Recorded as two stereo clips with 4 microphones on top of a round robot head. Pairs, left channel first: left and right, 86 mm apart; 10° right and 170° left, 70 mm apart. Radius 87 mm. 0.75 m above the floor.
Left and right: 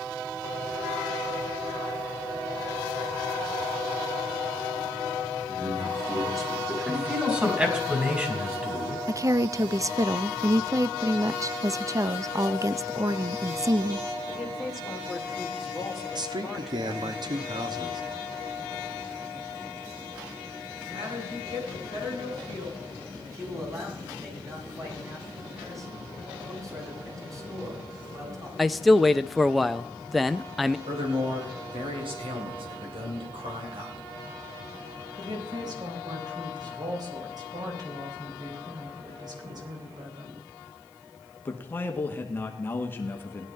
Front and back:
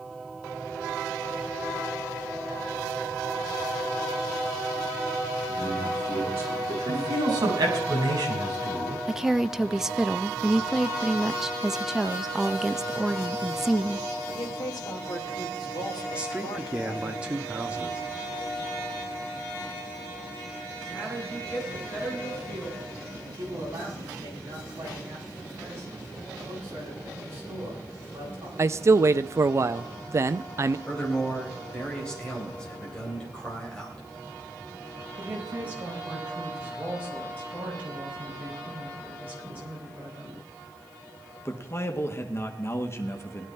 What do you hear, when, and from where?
5.5 s a man speaking: 135° right, 10 m
6.9 s a man speaking: 160° right, 4.5 m
9.1 s a woman speaking: 110° right, 0.5 m
14.3 s a woman speaking: 5° right, 3 m
16.1 s a man speaking: 120° right, 1.4 m
20.8 s a woman speaking: 85° right, 7.5 m
23.2 s a man speaking: 135° right, 7.5 m
28.6 s a man speaking: straight behind, 0.5 m
30.9 s a man speaking: 90° right, 4 m
35.2 s a woman speaking: 125° right, 4.5 m
41.5 s a man speaking: 30° left, 1.6 m